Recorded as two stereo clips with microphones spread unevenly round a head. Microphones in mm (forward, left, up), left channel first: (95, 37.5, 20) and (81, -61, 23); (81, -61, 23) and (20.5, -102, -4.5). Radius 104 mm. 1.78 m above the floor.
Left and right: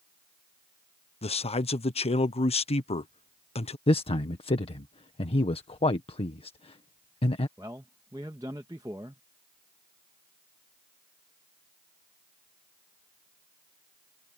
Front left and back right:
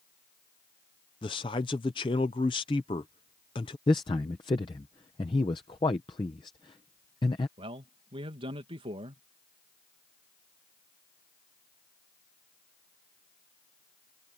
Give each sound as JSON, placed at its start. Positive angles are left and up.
{"t": 1.2, "sound": "a man speaking", "azimuth_deg": 65}
{"t": 3.9, "sound": "a man speaking", "azimuth_deg": 60}
{"t": 7.6, "sound": "a man speaking", "azimuth_deg": -170}